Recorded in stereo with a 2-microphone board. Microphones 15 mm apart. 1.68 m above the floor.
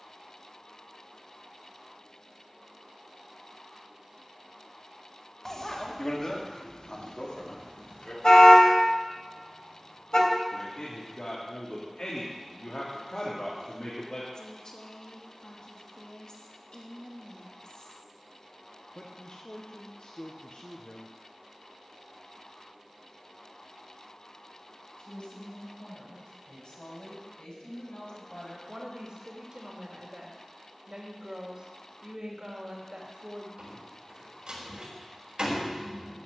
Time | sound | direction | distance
5.5 | a bicycle bell | 20° left (ahead or behind) | 2.5 m
8.2 | a car horn | 60° left (ahead or behind) | 3 m
10.5 | a man speaking | 80° left | 3 m
14.3 | a woman speaking | 55° left (ahead or behind) | 3.5 m
18.9 | a man speaking | 85° left | 1.4 m
25.0 | a woman speaking | 80° left | 7 m
26.5 | a woman speaking | 85° left | 7.5 m
28.7 | a woman speaking | 75° right (ahead or behind) | 2.5 m
33.6 | a door slam | 60° right (ahead or behind) | 5 m